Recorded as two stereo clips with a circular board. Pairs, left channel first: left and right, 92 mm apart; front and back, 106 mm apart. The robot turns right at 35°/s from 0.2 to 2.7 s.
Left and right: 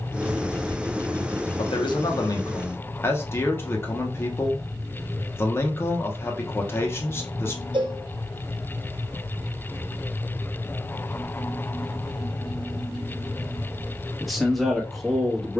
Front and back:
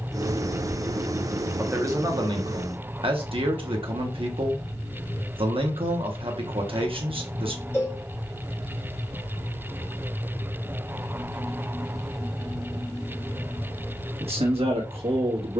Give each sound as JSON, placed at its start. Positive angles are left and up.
{"t": 1.6, "sound": "a man speaking", "azimuth_deg": 110, "distance_m": 1.1}
{"t": 7.7, "sound": "a cowbell", "azimuth_deg": -65, "distance_m": 1.2}
{"t": 14.2, "sound": "a man speaking", "azimuth_deg": 180, "distance_m": 1.5}